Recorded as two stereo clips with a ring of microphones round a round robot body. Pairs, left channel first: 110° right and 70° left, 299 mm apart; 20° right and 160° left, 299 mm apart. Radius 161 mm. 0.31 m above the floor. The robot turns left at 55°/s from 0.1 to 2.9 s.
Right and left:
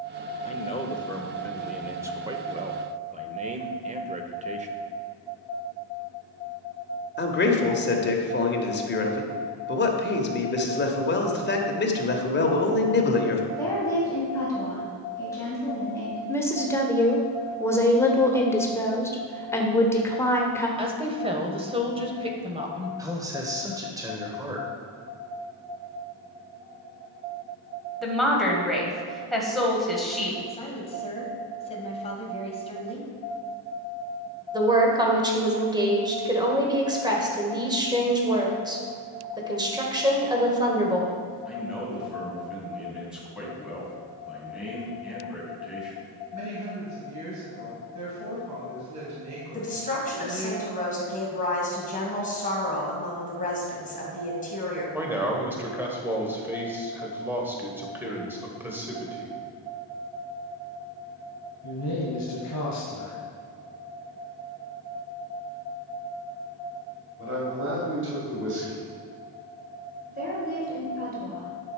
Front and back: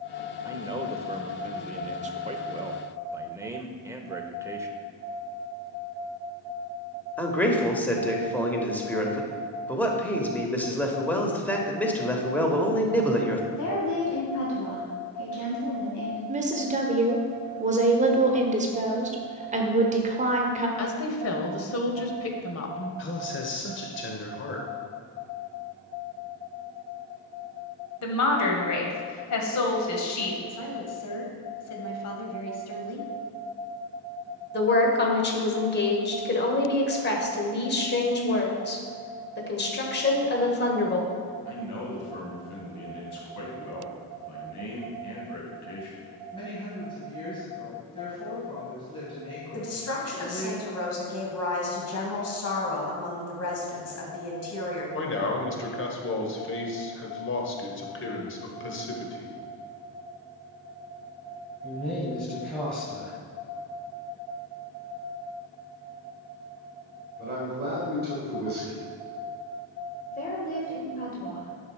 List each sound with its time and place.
0.5 s a man speaking: 135° right, 0.9 m; by 4.8 s 90° left, 0.9 m
7.2 s a man speaking: 105° right, 1.3 m
13.5 s a woman speaking: 35° right, 3 m
16.3 s a woman speaking: straight behind, 1.3 m
20.8 s a woman speaking: straight ahead, 1.4 m
23.0 s a man speaking: 5° right, 1.1 m
28.0 s a woman speaking: 25° right, 1.6 m
30.5 s a woman speaking: 45° right, 2.0 m
34.5 s a woman speaking: straight ahead, 1.8 m
41.5 s a man speaking: 20° right, 3 m
46.3 s a woman speaking: 50° left, 3 m
49.5 s a woman speaking: 50° right, 2.5 m
54.9 s a man speaking: 10° right, 1.7 m
61.6 s a man speaking: 110° right, 1.9 m
67.2 s a man speaking: 105° left, 2 m
70.1 s a woman speaking: 25° left, 1.9 m